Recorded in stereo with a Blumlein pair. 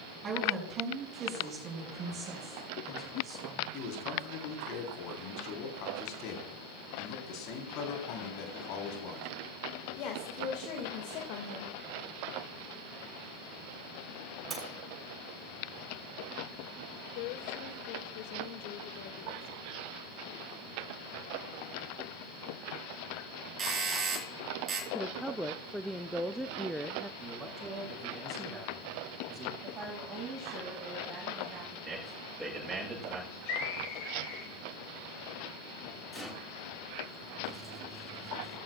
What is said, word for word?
I will have ten kisses from the princess, answered the stork. He was comfortably cared for in Mister Woodcocker's stable, and looked the same clever pony that he always was. Yes, you are sure you can sit on him. To the public, for the indulgent ear, the electoral of the dancing apple. If I were only sure they were bad and happy. Next, they demanded that.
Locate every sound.
0.2 s a woman speaking: 30° right, 5.5 m
3.7 s a man speaking: 40° left, 3.5 m
10.0 s a woman speaking: 45° left, 1.9 m
14.5 s cutlery clinking: 15° right, 7 m
17.1 s a woman speaking: 45° left, 1.4 m
23.6 s a doorbell: 20° right, 4 m
24.9 s a woman speaking: 5° right, 0.5 m
27.2 s a man speaking: 15° right, 6 m
29.6 s a woman speaking: 30° right, 2.5 m
31.9 s a man speaking: 10° right, 6.5 m
33.3 s a scream: 45° left, 9 m
36.1 s a rattle: 5° left, 5.5 m